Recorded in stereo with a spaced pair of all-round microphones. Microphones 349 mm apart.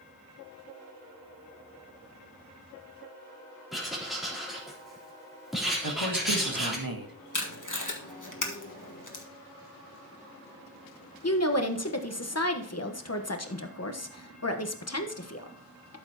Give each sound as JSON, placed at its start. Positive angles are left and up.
{"t": 3.7, "sound": "writing", "side_deg": 0, "distance_m": 3.5}
{"t": 5.8, "sound": "a man speaking", "side_deg": -75, "distance_m": 1.5}
{"t": 7.3, "sound": "tape being pulled", "side_deg": 60, "distance_m": 1.6}
{"t": 11.2, "sound": "a woman speaking", "side_deg": 45, "distance_m": 1.2}